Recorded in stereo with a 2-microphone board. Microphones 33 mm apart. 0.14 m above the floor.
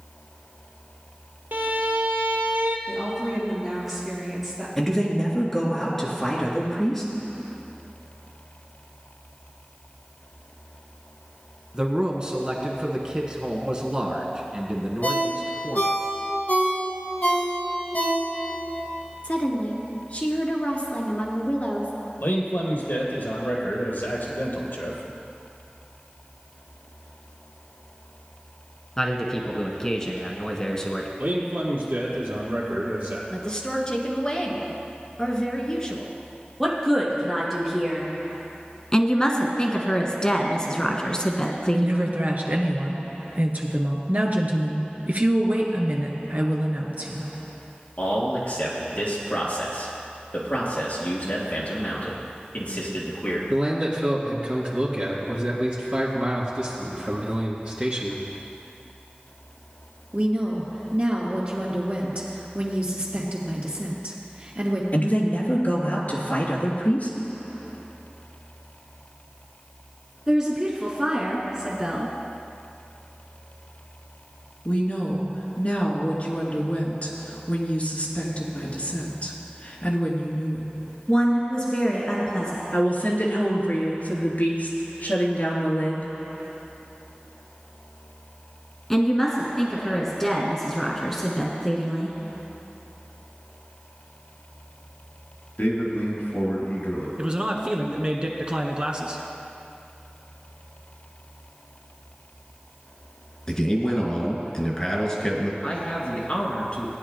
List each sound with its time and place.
1.5 s a violin: 70° right (ahead or behind), 0.9 m
2.9 s a woman speaking: 10° right (ahead or behind), 3.5 m
4.8 s a man speaking: 5° left (ahead or behind), 2.5 m
11.7 s a man speaking: 25° right (ahead or behind), 1.5 m
15.0 s a ringtone: 45° left (ahead or behind), 3.5 m
19.2 s a woman speaking: 45° left (ahead or behind), 1.7 m
22.2 s a man speaking: 65° left (ahead or behind), 3 m
29.0 s a man speaking: 20° left (ahead or behind), 1.3 m
31.2 s a man speaking: 60° right (ahead or behind), 4 m
33.3 s a woman speaking: 20° left (ahead or behind), 2.0 m
36.6 s a woman speaking: centre (ahead or behind), 3.5 m
38.9 s a woman speaking: 25° left (ahead or behind), 1.1 m
41.7 s a woman speaking: 50° right (ahead or behind), 1.7 m
48.0 s a man speaking: 40° left (ahead or behind), 3 m
53.5 s a man speaking: 35° right (ahead or behind), 2 m
60.1 s a woman speaking: 35° right (ahead or behind), 2.5 m
64.9 s a man speaking: 45° left (ahead or behind), 2.5 m
70.3 s a woman speaking: 20° right (ahead or behind), 1.3 m
74.7 s a woman speaking: 40° left (ahead or behind), 2.5 m
81.1 s a woman speaking: 20° left (ahead or behind), 2 m
82.7 s a woman speaking: 50° left (ahead or behind), 2.5 m
88.9 s a woman speaking: 5° left (ahead or behind), 1.2 m
95.6 s a man speaking: 60° left (ahead or behind), 3 m
97.2 s a man speaking: 30° right (ahead or behind), 1.2 m
103.5 s a man speaking: 25° left (ahead or behind), 1.9 m
105.6 s a man speaking: 35° left (ahead or behind), 1.8 m